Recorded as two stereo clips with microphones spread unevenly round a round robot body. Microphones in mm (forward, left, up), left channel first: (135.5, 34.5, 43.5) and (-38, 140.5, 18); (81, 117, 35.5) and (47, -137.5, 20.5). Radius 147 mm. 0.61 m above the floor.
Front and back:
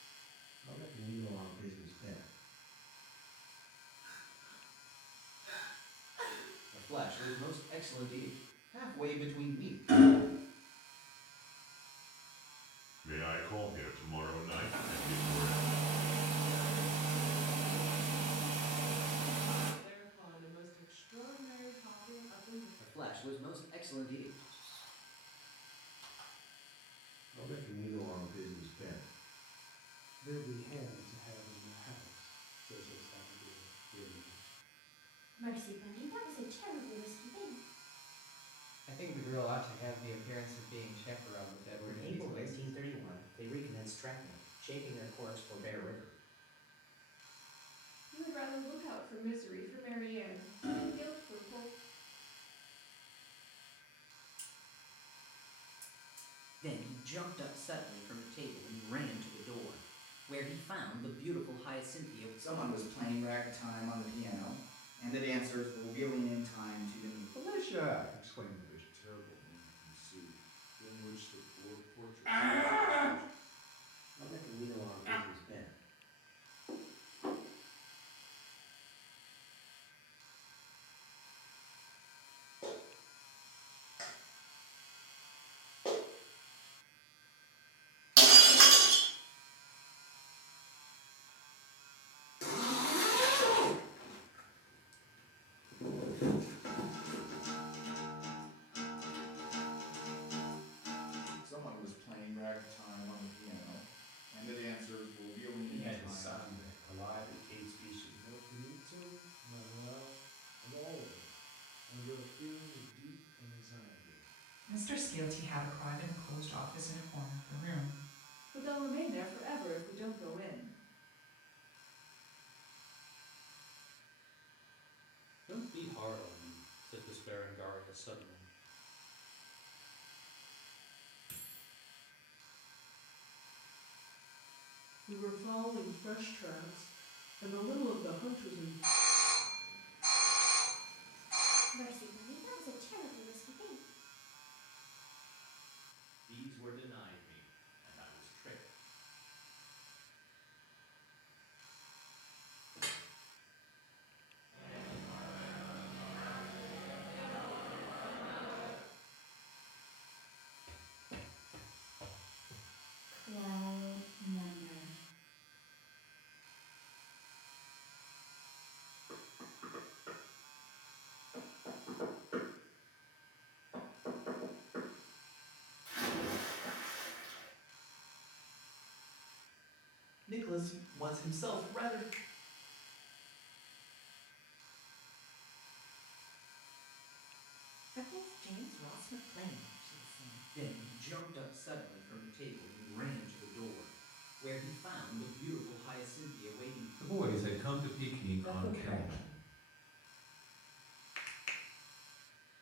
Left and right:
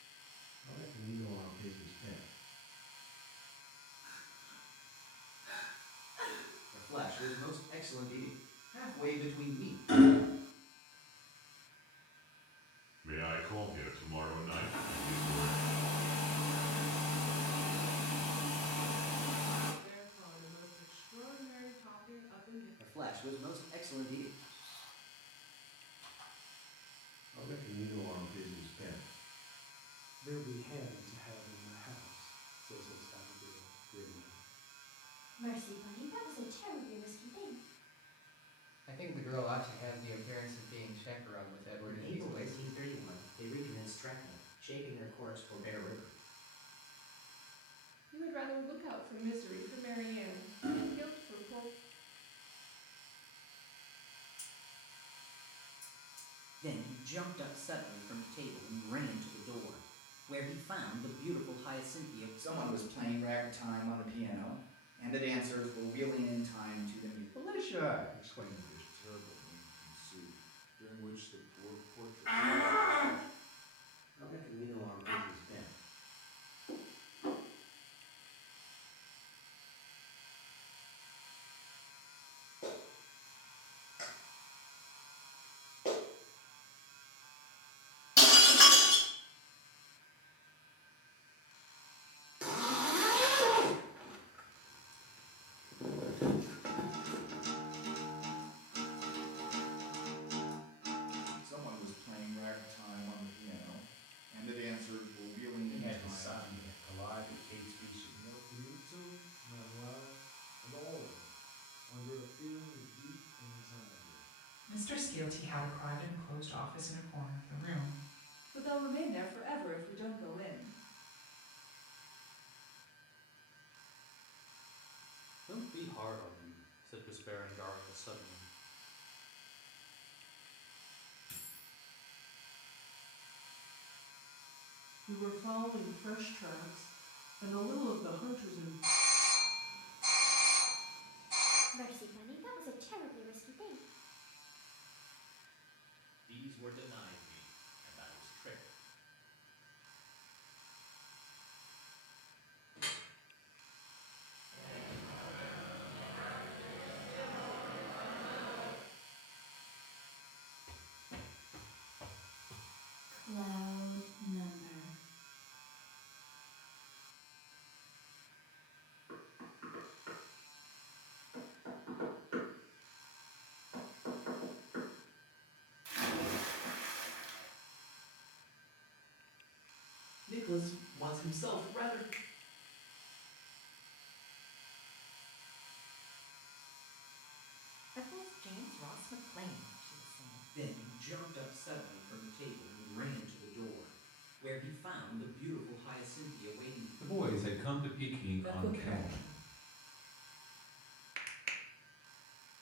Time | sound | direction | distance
0.6 | a man speaking | 120° left | 2.0 m
4.0 | crying | 175° left | 1.0 m
6.7 | a man speaking | 115° left | 1.1 m
9.9 | hammering | 125° left | 1.7 m
13.0 | a man speaking | 70° right | 1.3 m
14.5 | a hair dryer | 95° left | 0.6 m
19.8 | a woman speaking | 110° left | 2.0 m
22.8 | a man speaking | 65° right | 0.5 m
24.4 | a squeak | 140° left | 1.4 m
27.3 | a man speaking | 85° right | 1.3 m
30.2 | a man speaking | 20° right | 0.6 m
35.4 | a woman speaking | 85° left | 1.5 m
38.9 | a man speaking | 15° left | 0.8 m
41.9 | a man speaking | 75° left | 1.4 m
48.1 | a woman speaking | 100° right | 0.7 m
50.6 | hammering | 95° right | 1.1 m
54.4 | scissors | 125° left | 1.7 m
56.6 | a man speaking | 140° right | 0.5 m
62.4 | a man speaking | 65° right | 0.8 m
67.3 | a man speaking | 145° left | 0.6 m
68.9 | a man speaking | 35° right | 0.6 m
72.2 | a shout | 115° left | 2.0 m
74.2 | a man speaking | 85° left | 1.1 m
76.7 | dishes clattering | 55° left | 1.4 m
82.6 | a clap | 35° left | 1.1 m
88.2 | breaking glass | 145° left | 1.0 m
92.4 | a zipper | 15° right | 0.6 m
96.7 | a guitar | 50° right | 0.6 m
101.4 | a man speaking | 100° right | 0.7 m
105.7 | a man speaking | 125° left | 1.8 m
108.5 | a man speaking | 165° left | 0.7 m
114.7 | a woman speaking | 120° left | 1.9 m
118.5 | a woman speaking | 110° left | 1.3 m
125.5 | a man speaking | 5° left | 0.6 m
131.3 | a dropped coin | 80° left | 1.3 m
135.1 | a woman speaking | 60° right | 1.3 m
138.8 | a doorbell | 125° right | 1.7 m
141.7 | a woman speaking | 20° right | 0.6 m
146.3 | a man speaking | 140° right | 0.7 m
152.8 | dripping | 75° left | 1.1 m
154.5 | a microwave | 60° right | 0.8 m
160.7 | footsteps | 110° left | 1.4 m
163.1 | a woman speaking | 160° right | 1.8 m
169.1 | knocking | 135° right | 1.0 m
175.8 | a splash | 100° right | 0.6 m
180.3 | a man speaking | 75° left | 1.3 m
182.1 | a finger snap | straight ahead | 0.5 m
187.9 | a woman speaking | 5° right | 0.7 m
190.5 | a man speaking | 140° right | 1.2 m
197.0 | a man speaking | 105° left | 1.0 m
198.4 | a crack | 40° right | 0.6 m